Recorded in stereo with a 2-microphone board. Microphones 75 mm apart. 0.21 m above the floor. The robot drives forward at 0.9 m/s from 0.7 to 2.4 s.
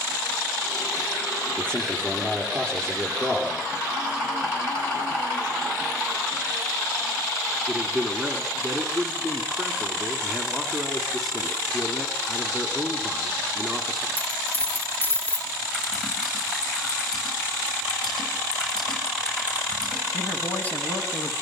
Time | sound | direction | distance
1.6 | a man speaking | 15° left (ahead or behind) | 6 m
7.7 | a man speaking | centre (ahead or behind) | 2 m
14.2 | a dropped coin | 25° left (ahead or behind) | 1.3 m
15.7 | typing on a keyboard | 10° left (ahead or behind) | 8.5 m
20.1 | a man speaking | 25° left (ahead or behind) | 1.9 m